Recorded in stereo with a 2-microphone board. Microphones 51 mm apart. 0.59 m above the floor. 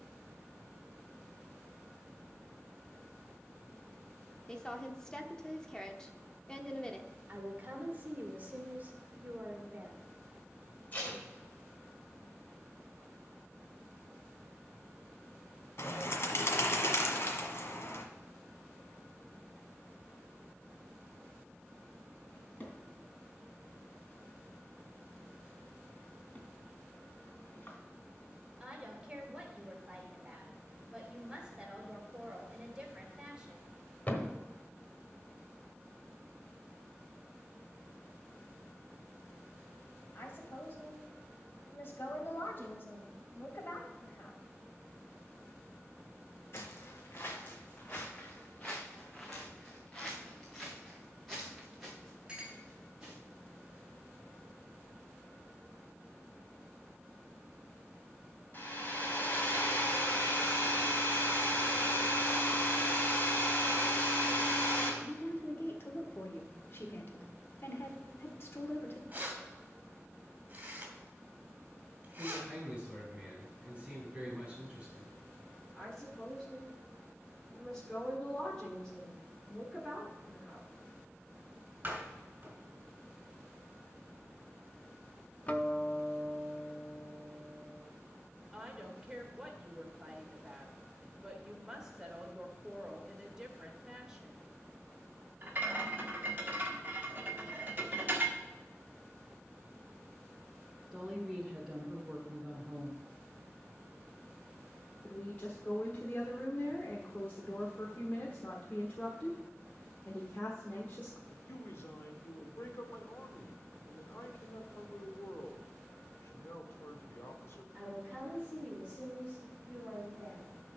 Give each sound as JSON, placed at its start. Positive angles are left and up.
{"t": 4.5, "sound": "a woman speaking", "side_deg": 15, "distance_m": 1.0}
{"t": 7.3, "sound": "a woman speaking", "side_deg": -35, "distance_m": 1.7}
{"t": 10.9, "sound": "tape being pulled", "side_deg": 30, "distance_m": 3.0}
{"t": 15.8, "sound": "a bird", "side_deg": 60, "distance_m": 1.5}
{"t": 22.3, "sound": "a drawer", "side_deg": 35, "distance_m": 2.5}
{"t": 28.6, "sound": "a woman speaking", "side_deg": -15, "distance_m": 3.0}
{"t": 34.1, "sound": "a thud", "side_deg": 35, "distance_m": 1.1}
{"t": 40.1, "sound": "a woman speaking", "side_deg": 40, "distance_m": 2.5}
{"t": 46.5, "sound": "footsteps", "side_deg": 55, "distance_m": 1.8}
{"t": 52.3, "sound": "a clink", "side_deg": -15, "distance_m": 3.0}
{"t": 58.5, "sound": "a hair dryer", "side_deg": 40, "distance_m": 3.5}
{"t": 65.0, "sound": "a woman speaking", "side_deg": 50, "distance_m": 1.9}
{"t": 69.1, "sound": "keys jangling", "side_deg": -30, "distance_m": 2.5}
{"t": 72.2, "sound": "a man speaking", "side_deg": -15, "distance_m": 5.0}
{"t": 75.8, "sound": "a woman speaking", "side_deg": 15, "distance_m": 1.8}
{"t": 81.8, "sound": "a door slam", "side_deg": -35, "distance_m": 3.0}
{"t": 85.5, "sound": "a guitar", "side_deg": 25, "distance_m": 0.7}
{"t": 88.5, "sound": "a woman speaking", "side_deg": -10, "distance_m": 1.8}
{"t": 95.4, "sound": "a rattle", "side_deg": -40, "distance_m": 1.5}
{"t": 100.9, "sound": "a woman speaking", "side_deg": -5, "distance_m": 1.5}
{"t": 105.0, "sound": "a woman speaking", "side_deg": 40, "distance_m": 1.2}
{"t": 111.3, "sound": "a man speaking", "side_deg": 60, "distance_m": 1.5}
{"t": 117.7, "sound": "a woman speaking", "side_deg": -10, "distance_m": 5.0}